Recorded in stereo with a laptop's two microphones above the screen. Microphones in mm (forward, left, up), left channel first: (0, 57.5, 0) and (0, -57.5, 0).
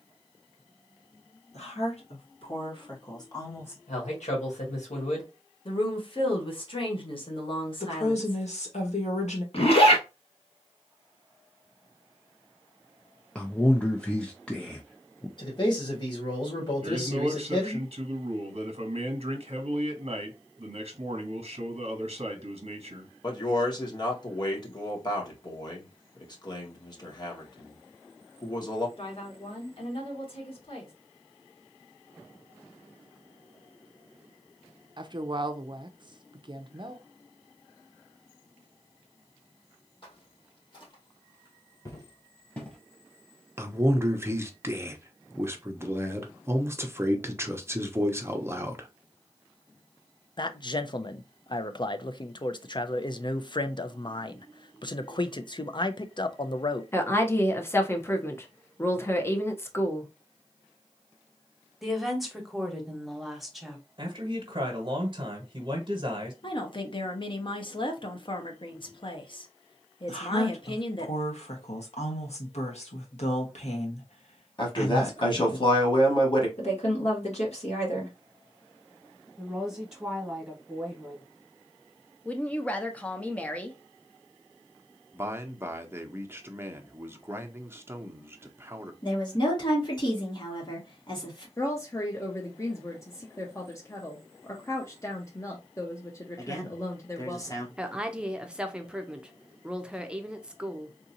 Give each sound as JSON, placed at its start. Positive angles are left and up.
{"t": 1.5, "sound": "a woman speaking", "side_deg": 65, "distance_m": 2.0}
{"t": 3.9, "sound": "a man speaking", "side_deg": 85, "distance_m": 1.7}
{"t": 5.7, "sound": "a woman speaking", "side_deg": 45, "distance_m": 1.2}
{"t": 7.8, "sound": "a woman speaking", "side_deg": 70, "distance_m": 1.4}
{"t": 9.5, "sound": "a zipper", "side_deg": 55, "distance_m": 2.0}
{"t": 13.3, "sound": "a man speaking", "side_deg": 10, "distance_m": 0.6}
{"t": 15.4, "sound": "a man speaking", "side_deg": 40, "distance_m": 2.0}
{"t": 16.8, "sound": "a man speaking", "side_deg": -55, "distance_m": 1.2}
{"t": 23.2, "sound": "a man speaking", "side_deg": 40, "distance_m": 1.6}
{"t": 29.0, "sound": "a woman speaking", "side_deg": 50, "distance_m": 2.5}
{"t": 35.0, "sound": "a woman speaking", "side_deg": -40, "distance_m": 0.5}
{"t": 40.0, "sound": "footsteps", "side_deg": 45, "distance_m": 2.5}
{"t": 43.6, "sound": "a man speaking", "side_deg": -20, "distance_m": 0.9}
{"t": 50.4, "sound": "a man speaking", "side_deg": 40, "distance_m": 0.5}
{"t": 56.9, "sound": "a woman speaking", "side_deg": 20, "distance_m": 0.8}
{"t": 61.8, "sound": "a woman speaking", "side_deg": 0, "distance_m": 0.9}
{"t": 64.0, "sound": "a man speaking", "side_deg": -45, "distance_m": 1.1}
{"t": 66.4, "sound": "a woman speaking", "side_deg": 45, "distance_m": 0.8}
{"t": 70.1, "sound": "a woman speaking", "side_deg": 70, "distance_m": 1.2}
{"t": 74.6, "sound": "a man speaking", "side_deg": 45, "distance_m": 1.3}
{"t": 76.6, "sound": "a woman speaking", "side_deg": 65, "distance_m": 2.0}
{"t": 79.4, "sound": "a woman speaking", "side_deg": -5, "distance_m": 1.1}
{"t": 82.2, "sound": "a woman speaking", "side_deg": 10, "distance_m": 0.9}
{"t": 85.1, "sound": "a man speaking", "side_deg": -20, "distance_m": 0.9}
{"t": 89.0, "sound": "a woman speaking", "side_deg": 40, "distance_m": 2.5}
{"t": 91.6, "sound": "a woman speaking", "side_deg": 25, "distance_m": 0.5}
{"t": 96.4, "sound": "a man speaking", "side_deg": 25, "distance_m": 1.1}
{"t": 97.8, "sound": "a woman speaking", "side_deg": -10, "distance_m": 0.5}